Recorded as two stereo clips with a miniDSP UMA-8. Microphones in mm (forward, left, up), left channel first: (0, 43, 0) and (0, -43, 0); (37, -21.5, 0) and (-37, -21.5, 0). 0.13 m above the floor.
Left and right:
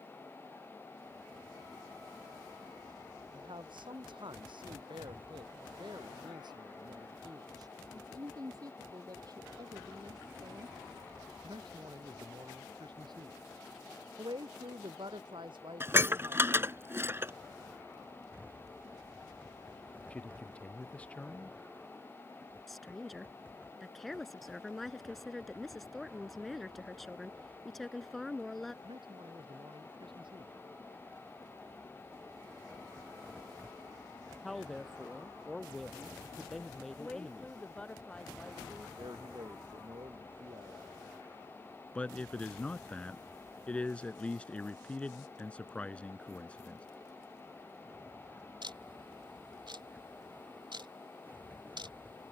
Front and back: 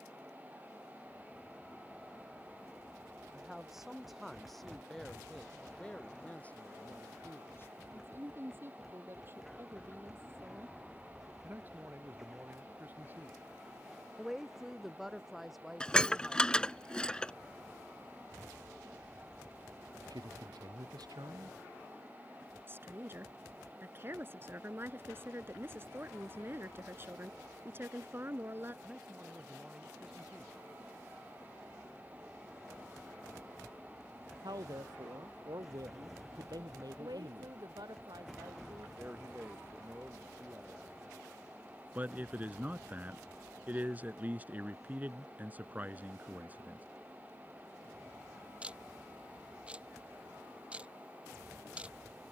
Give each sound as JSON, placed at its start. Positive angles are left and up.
{"t": 3.3, "sound": "a man speaking", "azimuth_deg": -100}
{"t": 7.9, "sound": "a woman speaking", "azimuth_deg": -125}
{"t": 11.4, "sound": "a man speaking", "azimuth_deg": -120}
{"t": 14.2, "sound": "a woman speaking", "azimuth_deg": -95}
{"t": 15.8, "sound": "dishes clattering", "azimuth_deg": -65}
{"t": 20.1, "sound": "a man speaking", "azimuth_deg": 165}
{"t": 22.7, "sound": "a woman speaking", "azimuth_deg": 175}
{"t": 28.8, "sound": "a man speaking", "azimuth_deg": -100}
{"t": 34.4, "sound": "a man speaking", "azimuth_deg": 180}
{"t": 37.0, "sound": "a woman speaking", "azimuth_deg": 165}
{"t": 39.0, "sound": "a man speaking", "azimuth_deg": -115}
{"t": 42.0, "sound": "a man speaking", "azimuth_deg": 150}
{"t": 48.6, "sound": "ticking", "azimuth_deg": -110}